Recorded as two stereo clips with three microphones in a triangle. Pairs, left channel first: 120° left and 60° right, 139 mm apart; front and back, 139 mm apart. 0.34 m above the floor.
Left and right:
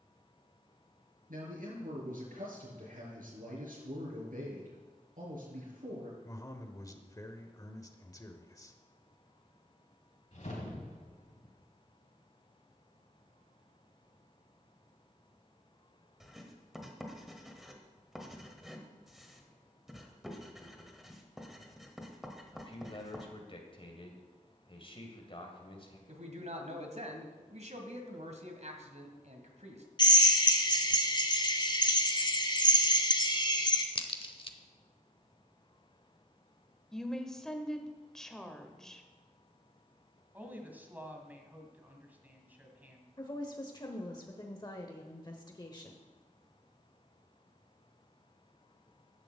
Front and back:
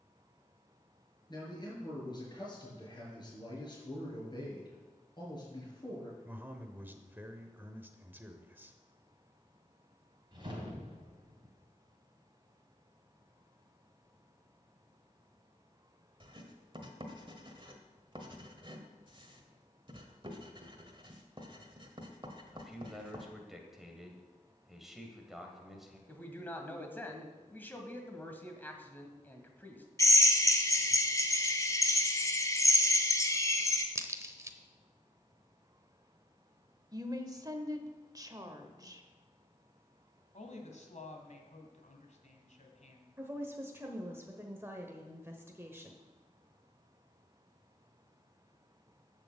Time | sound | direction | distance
1.3 | a man speaking | 55° right | 6 m
6.2 | a man speaking | 125° left | 1.0 m
10.3 | a whoosh | 135° left | 2.5 m
16.2 | writing | 145° right | 1.4 m
22.5 | a man speaking | 95° left | 2 m
26.1 | a man speaking | 75° right | 1.8 m
30.0 | a drill | 65° left | 1.4 m
34.0 | a crack | 125° left | 0.9 m
36.9 | a woman speaking | 155° right | 1.1 m
40.3 | a woman speaking | 15° left | 1.9 m
43.2 | a woman speaking | 125° left | 1.0 m